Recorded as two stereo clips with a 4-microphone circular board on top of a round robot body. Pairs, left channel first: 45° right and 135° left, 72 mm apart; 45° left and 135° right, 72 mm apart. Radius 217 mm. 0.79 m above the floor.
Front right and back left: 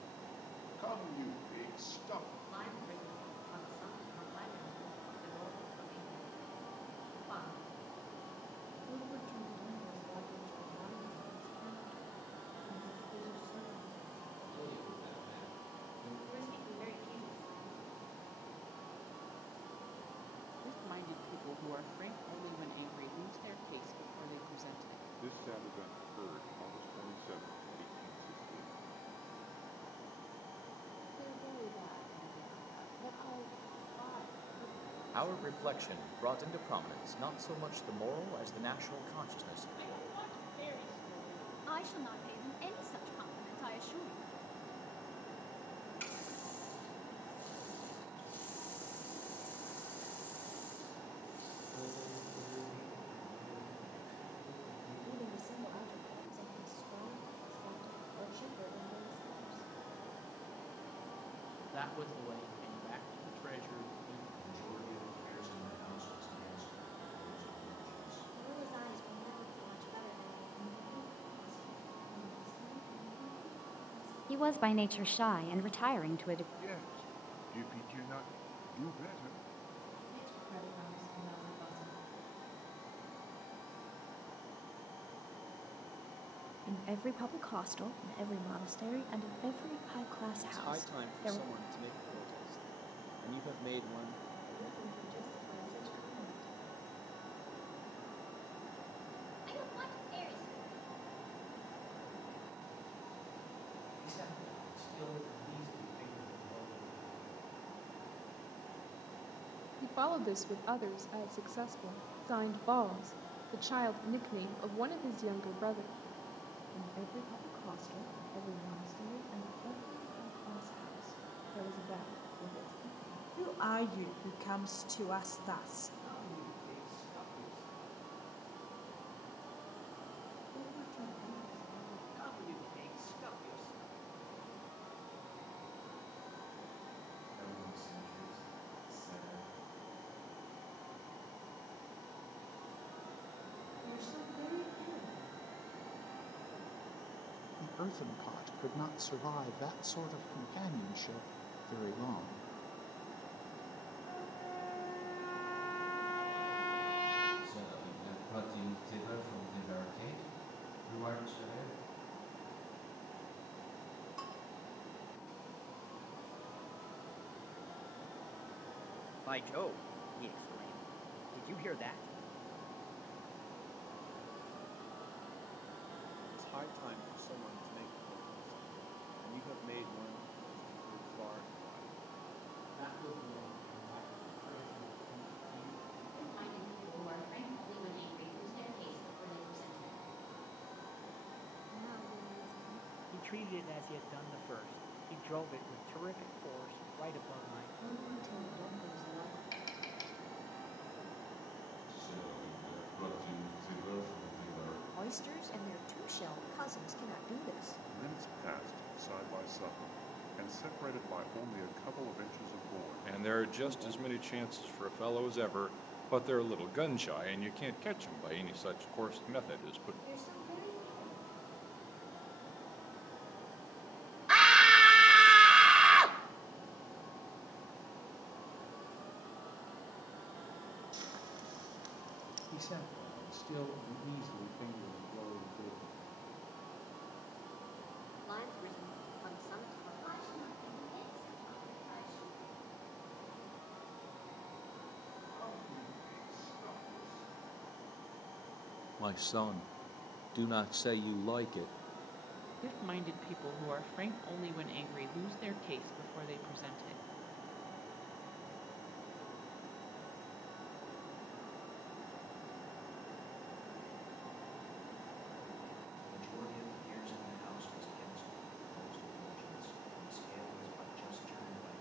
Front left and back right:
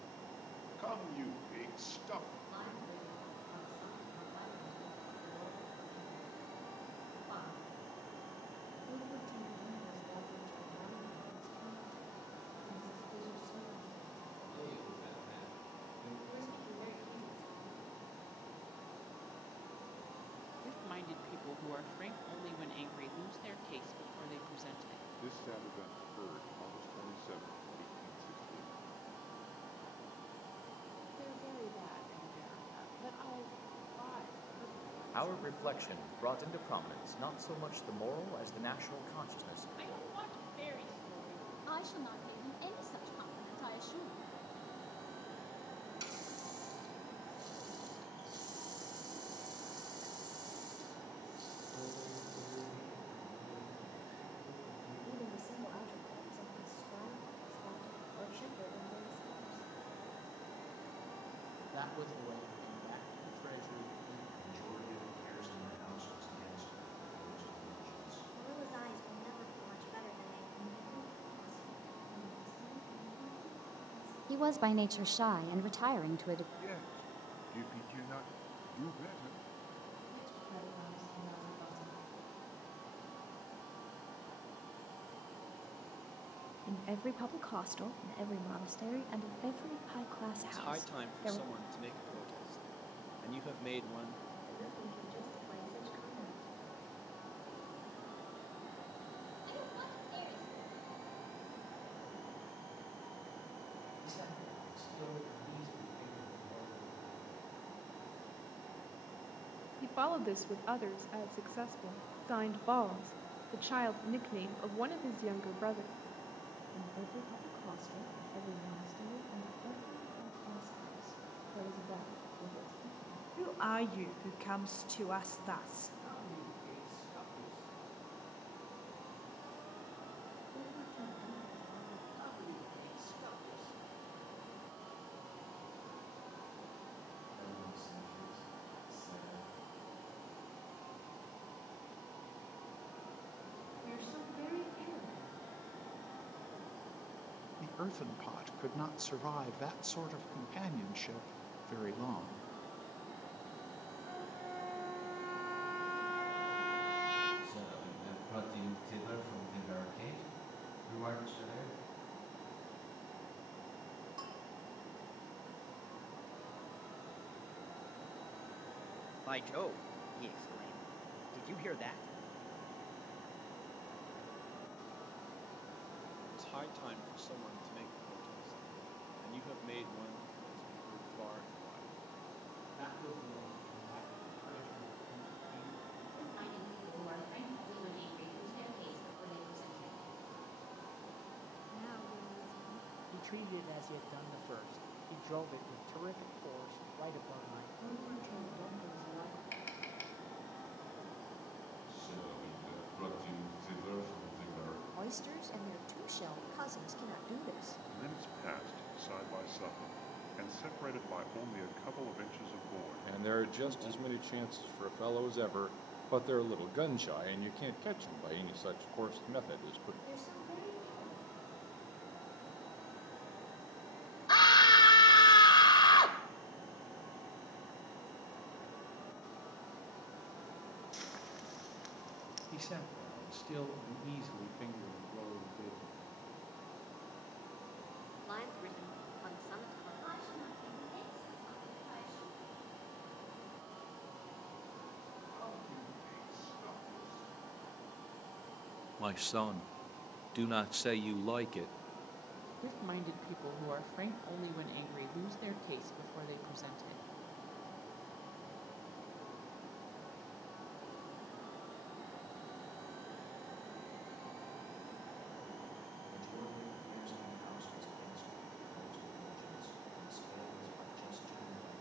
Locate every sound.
0.8 s a man speaking: 40° right, 2 m
2.5 s a woman speaking: 125° right, 4.5 m
8.9 s a woman speaking: 155° right, 2.5 m
14.5 s a man speaking: 160° left, 8 m
16.3 s a woman speaking: 155° right, 4.5 m
20.6 s a woman speaking: 125° left, 1.0 m
25.2 s a man speaking: 95° left, 0.9 m
31.1 s a woman speaking: 50° right, 1.5 m
35.1 s a man speaking: 95° left, 0.9 m
39.8 s a woman speaking: 50° right, 3 m
41.7 s a woman speaking: 10° left, 0.7 m
46.0 s a running tap: 110° right, 2.5 m
51.7 s a man speaking: 165° right, 5.5 m
55.0 s a woman speaking: 140° left, 1.7 m
61.7 s a man speaking: 120° right, 1.6 m
64.3 s a man speaking: 45° right, 8 m
68.3 s a woman speaking: 150° left, 2 m
70.5 s a woman speaking: 175° left, 7 m
74.3 s a woman speaking: 115° right, 0.6 m
76.6 s a man speaking: 5° left, 0.9 m
80.1 s a woman speaking: 165° right, 7.5 m
86.7 s a woman speaking: straight behind, 1.0 m
90.4 s a man speaking: 130° left, 0.6 m
94.5 s a woman speaking: 155° left, 4 m
99.5 s a woman speaking: 135° right, 4 m
104.0 s a man speaking: 105° right, 6.5 m
109.8 s a woman speaking: 160° left, 0.9 m
116.7 s a woman speaking: 130° right, 1.3 m
123.4 s a woman speaking: 25° right, 0.9 m
126.0 s a man speaking: 160° left, 9 m
130.5 s a woman speaking: 70° right, 2.5 m
132.2 s a man speaking: 125° right, 2.5 m
137.3 s a man speaking: 155° right, 5.5 m
143.8 s a woman speaking: 155° left, 2.5 m
147.6 s a woman speaking: 35° right, 0.7 m
154.1 s a trumpet: 50° right, 4 m
157.4 s a man speaking: 35° right, 9 m
164.2 s a bell: 145° right, 2 m
169.3 s a man speaking: 10° right, 0.7 m
176.3 s a man speaking: 145° left, 1.1 m
182.7 s a man speaking: 155° left, 8.5 m
186.1 s a woman speaking: 75° right, 8.5 m
191.7 s a woman speaking: 120° left, 1.8 m
193.1 s a man speaking: 110° right, 0.8 m
197.8 s a woman speaking: 170° left, 2.5 m
199.5 s tapping: 15° right, 1.0 m
201.9 s a man speaking: 40° right, 7.5 m
205.0 s a woman speaking: 95° right, 1.4 m
207.9 s a man speaking: 160° left, 1.3 m
213.1 s a man speaking: 140° right, 0.7 m
220.0 s a woman speaking: 175° right, 3.5 m
224.3 s a scream: 55° left, 0.8 m
230.9 s frying: 140° left, 0.7 m
232.5 s a man speaking: 35° right, 1.5 m
238.2 s a woman speaking: 25° right, 1.8 m
240.0 s a woman speaking: 45° right, 4.5 m
245.3 s a man speaking: 70° right, 9.5 m
249.0 s a man speaking: 45° right, 0.6 m
252.6 s a woman speaking: 160° right, 1.0 m
266.0 s a man speaking: 120° right, 4.5 m